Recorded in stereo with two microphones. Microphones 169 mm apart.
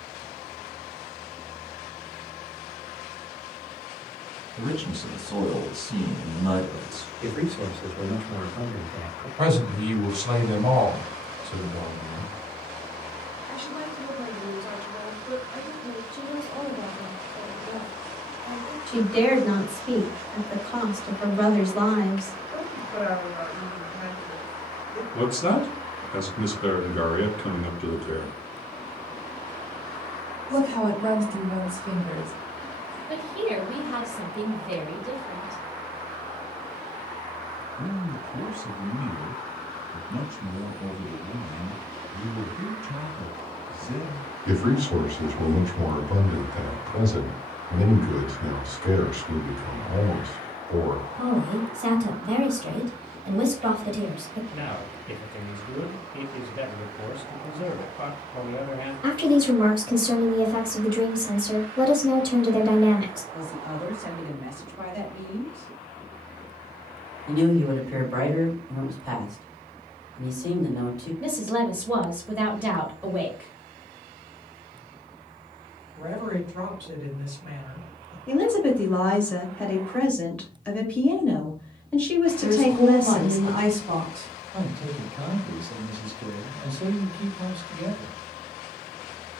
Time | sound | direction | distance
4.6 | a man speaking | 5° right (ahead or behind) | 1.9 m
7.2 | a man speaking | 5° left (ahead or behind) | 1.0 m
9.4 | a man speaking | 35° right (ahead or behind) | 1.6 m
13.5 | a woman speaking | 10° right (ahead or behind) | 1.7 m
16.1 | a woman speaking | 30° right (ahead or behind) | 1.3 m
18.9 | a woman speaking | 5° left (ahead or behind) | 1.5 m
22.5 | a woman speaking | 5° left (ahead or behind) | 1.8 m
25.1 | a man speaking | 30° left (ahead or behind) | 1.1 m
30.5 | a woman speaking | 25° right (ahead or behind) | 1.9 m
33.1 | a woman speaking | centre (ahead or behind) | 1.0 m
37.8 | a man speaking | 20° right (ahead or behind) | 2 m
44.5 | a man speaking | 25° right (ahead or behind) | 1.5 m
51.2 | a woman speaking | 45° right (ahead or behind) | 1.4 m
54.5 | a man speaking | 30° left (ahead or behind) | 1.4 m
59.0 | a woman speaking | 30° right (ahead or behind) | 1.0 m
63.3 | a woman speaking | 15° right (ahead or behind) | 0.9 m
67.3 | a man speaking | 20° right (ahead or behind) | 1.5 m
71.2 | a woman speaking | 10° right (ahead or behind) | 0.9 m
76.0 | a man speaking | 35° right (ahead or behind) | 1.7 m
78.3 | a woman speaking | 10° left (ahead or behind) | 0.9 m
82.4 | a woman speaking | 35° right (ahead or behind) | 1.8 m
84.5 | a man speaking | 10° right (ahead or behind) | 0.9 m